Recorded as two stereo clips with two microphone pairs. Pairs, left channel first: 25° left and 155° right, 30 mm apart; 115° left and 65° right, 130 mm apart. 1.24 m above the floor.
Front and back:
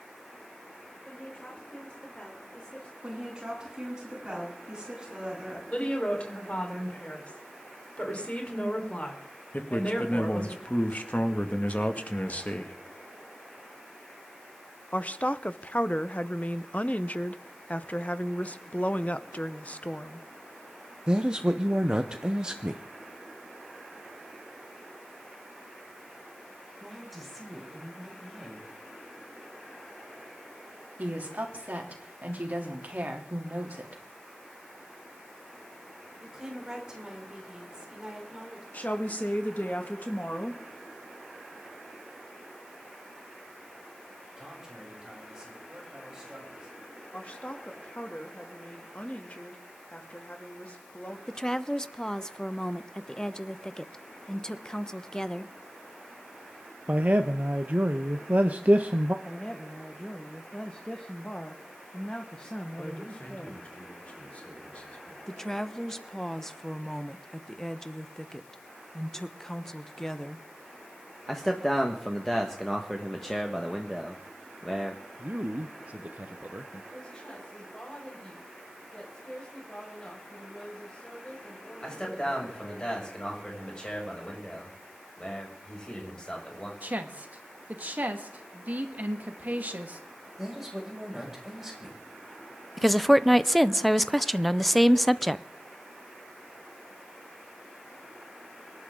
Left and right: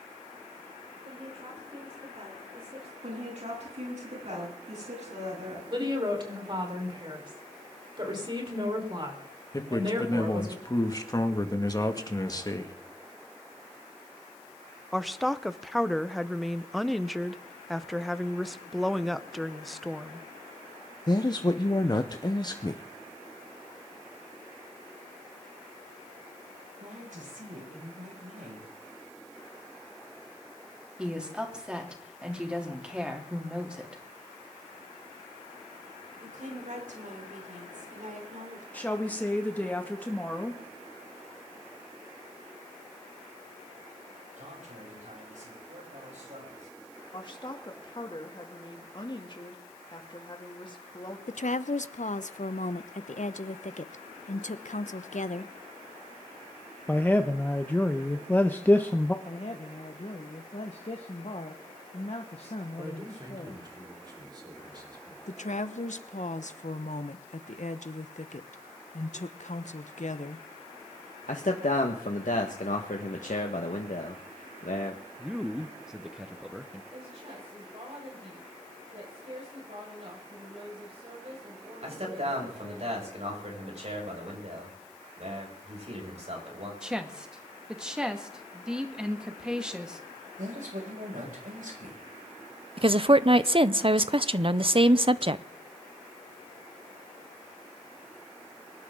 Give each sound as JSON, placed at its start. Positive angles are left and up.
{"t": 1.1, "sound": "a woman speaking", "azimuth_deg": -25, "distance_m": 4.5}
{"t": 3.0, "sound": "a woman speaking", "azimuth_deg": -90, "distance_m": 9.5}
{"t": 5.7, "sound": "a woman speaking", "azimuth_deg": -10, "distance_m": 4.5}
{"t": 9.5, "sound": "a man speaking", "azimuth_deg": 55, "distance_m": 2.0}
{"t": 14.9, "sound": "a woman speaking", "azimuth_deg": 25, "distance_m": 0.8}
{"t": 21.1, "sound": "a man speaking", "azimuth_deg": 165, "distance_m": 0.8}
{"t": 26.8, "sound": "a woman speaking", "azimuth_deg": -60, "distance_m": 6.0}
{"t": 31.0, "sound": "a woman speaking", "azimuth_deg": -145, "distance_m": 3.0}
{"t": 36.2, "sound": "a woman speaking", "azimuth_deg": -85, "distance_m": 4.0}
{"t": 38.7, "sound": "a woman speaking", "azimuth_deg": 40, "distance_m": 1.8}
{"t": 44.4, "sound": "a man speaking", "azimuth_deg": -80, "distance_m": 9.0}
{"t": 47.1, "sound": "a woman speaking", "azimuth_deg": 60, "distance_m": 2.5}
{"t": 51.3, "sound": "a woman speaking", "azimuth_deg": 100, "distance_m": 0.7}
{"t": 56.9, "sound": "a man speaking", "azimuth_deg": -170, "distance_m": 0.8}
{"t": 59.2, "sound": "a man speaking", "azimuth_deg": 85, "distance_m": 1.3}
{"t": 62.8, "sound": "a man speaking", "azimuth_deg": -5, "distance_m": 4.5}
{"t": 65.3, "sound": "a woman speaking", "azimuth_deg": 105, "distance_m": 1.1}
{"t": 71.3, "sound": "a man speaking", "azimuth_deg": 110, "distance_m": 1.5}
{"t": 75.2, "sound": "a man speaking", "azimuth_deg": -150, "distance_m": 0.8}
{"t": 76.9, "sound": "a woman speaking", "azimuth_deg": -30, "distance_m": 5.5}
{"t": 81.8, "sound": "a man speaking", "azimuth_deg": -30, "distance_m": 7.0}
{"t": 86.8, "sound": "a woman speaking", "azimuth_deg": -150, "distance_m": 1.8}
{"t": 90.4, "sound": "a man speaking", "azimuth_deg": -70, "distance_m": 6.5}
{"t": 92.8, "sound": "a woman speaking", "azimuth_deg": -60, "distance_m": 0.6}